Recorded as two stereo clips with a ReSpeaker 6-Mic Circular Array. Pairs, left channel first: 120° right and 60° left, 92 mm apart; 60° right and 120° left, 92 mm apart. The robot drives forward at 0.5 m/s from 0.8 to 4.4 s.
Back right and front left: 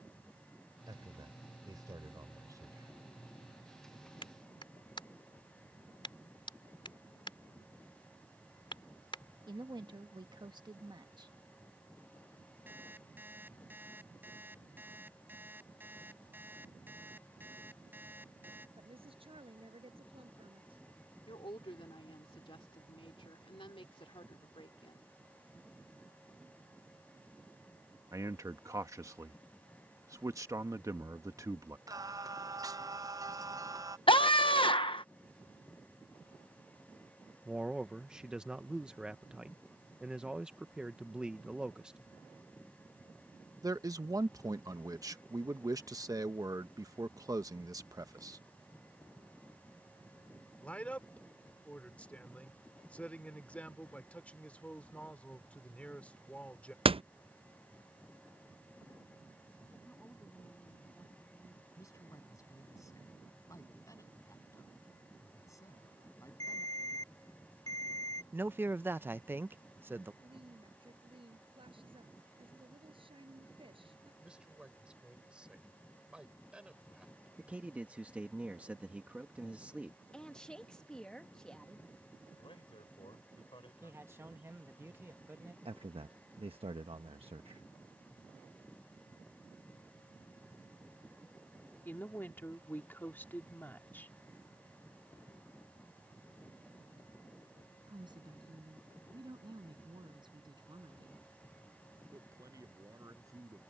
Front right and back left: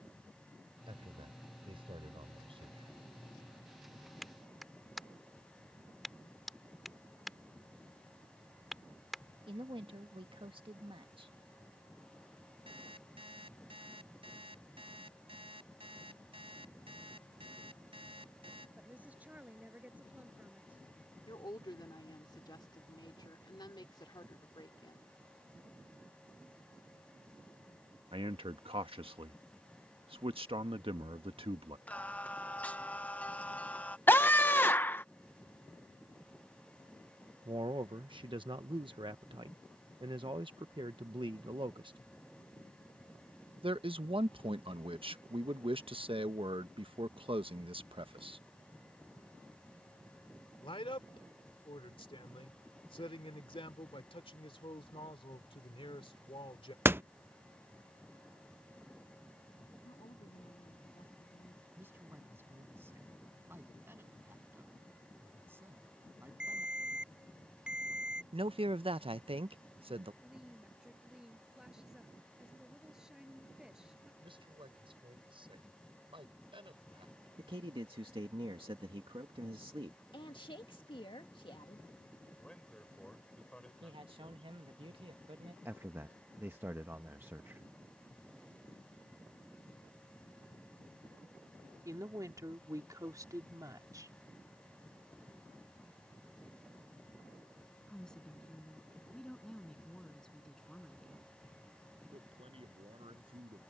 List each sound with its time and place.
0.9 s a man speaking: 100° left; by 2.9 s 115° left
4.2 s a clap: 150° right
9.5 s a woman speaking: 100° left
12.7 s an alarm clock: 130° left
18.8 s a woman speaking: 45° left
21.3 s a woman speaking: 100° right
28.1 s a man speaking: 115° left
31.9 s singing: 15° left
34.1 s a scream: 125° right
37.5 s a man speaking: 140° left
43.6 s a man speaking: 110° left
50.6 s a man speaking: 45° right
56.9 s a door slam: 55° left
59.8 s a woman speaking: 45° right
61.8 s a man speaking: 175° right
66.4 s a ringtone: 165° right
68.3 s a man speaking: 125° left
70.2 s a woman speaking: 35° left
74.2 s a man speaking: 140° left
77.4 s a man speaking: 135° left
80.1 s a woman speaking: 40° right
82.4 s a man speaking: 140° right
83.8 s a man speaking: 120° left
85.7 s a man speaking: 55° left
91.8 s a woman speaking: 170° left
97.9 s a woman speaking: 20° left
102.1 s a man speaking: 115° left